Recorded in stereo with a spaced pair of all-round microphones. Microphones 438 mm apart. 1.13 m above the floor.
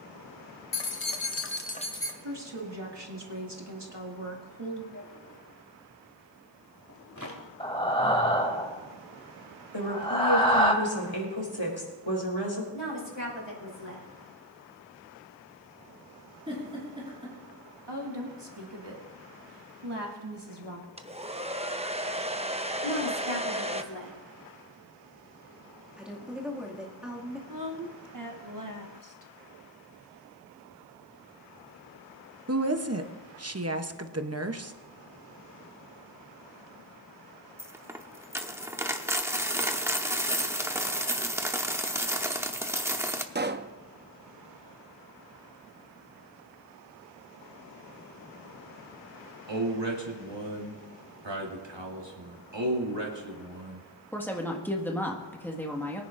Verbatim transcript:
First two objections raised against our work hold. The reply of Congress on April sixth was a resolution. Not a scrap of it was left. Oh, don't speak of it, laughed Missus Roberts. Not a scrap of it was left. I don't believe a word of it. I'll come at last. Who is it? She asked of the nurse. Oh, wretched one, cried the talisman. Oh, wretched one. Of course, I would not give them up because they were my own.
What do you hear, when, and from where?
0.7 s keys jangling: 70° left (ahead or behind), 0.8 m; by 2.1 s 5° left (ahead or behind), 1.2 m
2.2 s a woman speaking: 70° right (ahead or behind), 2 m
4.9 s a drawer: 40° left (ahead or behind), 2 m
7.6 s breathing: 10° left (ahead or behind), 1.1 m
9.7 s a woman speaking: 80° left, 4 m
12.7 s a woman speaking: 85° left, 5.5 m
16.5 s a giggle: 10° right (ahead or behind), 5 m
17.9 s a woman speaking: 65° right (ahead or behind), 2 m
21.0 s a hair dryer: 15° right (ahead or behind), 0.7 m
22.8 s a woman speaking: 80° left, 3 m
26.0 s a woman speaking: centre (ahead or behind), 2 m
27.5 s a woman speaking: 45° right (ahead or behind), 1.5 m
32.5 s a woman speaking: 35° right (ahead or behind), 0.9 m
37.6 s a dropped coin: 5° right (ahead or behind), 0.8 m
43.4 s a pop: 25° right (ahead or behind), 0.5 m
49.5 s a man speaking: 75° right (ahead or behind), 2.5 m
54.1 s a woman speaking: 5° left (ahead or behind), 1.7 m